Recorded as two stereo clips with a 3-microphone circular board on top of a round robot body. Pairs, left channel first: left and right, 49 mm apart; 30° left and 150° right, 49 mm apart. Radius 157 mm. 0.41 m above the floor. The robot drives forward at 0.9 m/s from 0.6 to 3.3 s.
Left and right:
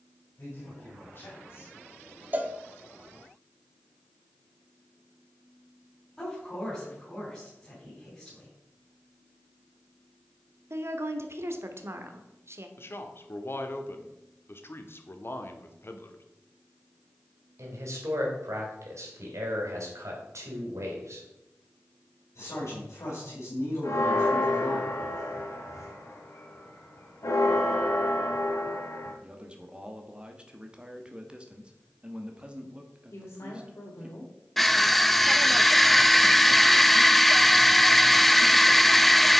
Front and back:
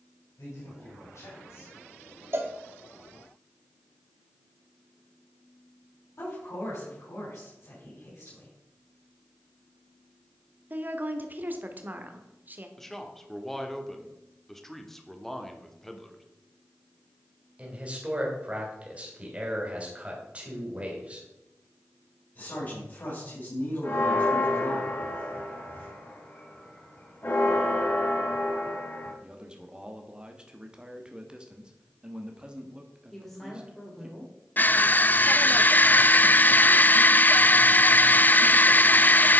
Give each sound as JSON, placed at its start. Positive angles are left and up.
{"t": 0.4, "sound": "a man speaking", "azimuth_deg": 45, "distance_m": 3.0}
{"t": 2.3, "sound": "a cowbell", "azimuth_deg": -130, "distance_m": 1.0}
{"t": 6.2, "sound": "a woman speaking", "azimuth_deg": 15, "distance_m": 4.5}
{"t": 10.7, "sound": "a woman speaking", "azimuth_deg": -100, "distance_m": 1.3}
{"t": 12.8, "sound": "a man speaking", "azimuth_deg": 115, "distance_m": 1.3}
{"t": 17.6, "sound": "a man speaking", "azimuth_deg": -85, "distance_m": 3.0}
{"t": 22.4, "sound": "a man speaking", "azimuth_deg": 70, "distance_m": 4.0}
{"t": 23.8, "sound": "a bell", "azimuth_deg": 80, "distance_m": 2.0}
{"t": 29.2, "sound": "a man speaking", "azimuth_deg": -110, "distance_m": 1.4}
{"t": 33.1, "sound": "a woman speaking", "azimuth_deg": 115, "distance_m": 1.7}
{"t": 34.6, "sound": "crushing", "azimuth_deg": 10, "distance_m": 0.5}